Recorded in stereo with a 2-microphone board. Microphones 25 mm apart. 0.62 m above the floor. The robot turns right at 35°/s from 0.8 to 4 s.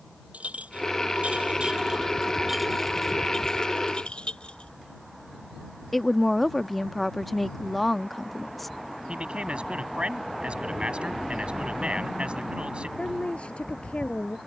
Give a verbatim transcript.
It would moreover be improper to make long compliments. He became as good a friend, as good a master, and as good a man as the good old city. Suddenly she took a candle and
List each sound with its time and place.
0.3 s a clink: 65° right (ahead or behind); by 4.7 s 45° left (ahead or behind)
5.9 s a woman speaking: 5° left (ahead or behind)
9.1 s a man speaking: 50° right (ahead or behind)
13.0 s a woman speaking: 50° left (ahead or behind)